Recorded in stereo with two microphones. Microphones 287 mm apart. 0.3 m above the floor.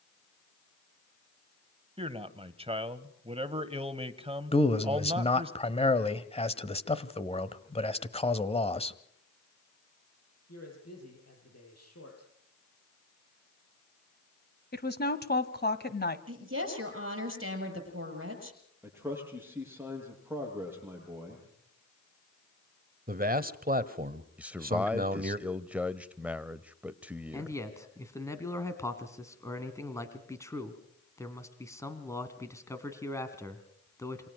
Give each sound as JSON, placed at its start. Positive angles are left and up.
{"t": 2.0, "sound": "a man speaking", "side_deg": -20, "distance_m": 1.4}
{"t": 4.5, "sound": "a man speaking", "side_deg": 20, "distance_m": 1.3}
{"t": 10.5, "sound": "a man speaking", "side_deg": 60, "distance_m": 9.5}
{"t": 14.7, "sound": "a woman speaking", "side_deg": 35, "distance_m": 1.7}
{"t": 16.3, "sound": "a woman speaking", "side_deg": -45, "distance_m": 7.0}
{"t": 18.8, "sound": "a man speaking", "side_deg": -10, "distance_m": 10.0}
{"t": 23.1, "sound": "a man speaking", "side_deg": -30, "distance_m": 1.2}
{"t": 24.4, "sound": "a man speaking", "side_deg": -5, "distance_m": 1.0}
{"t": 27.3, "sound": "a man speaking", "side_deg": 10, "distance_m": 2.5}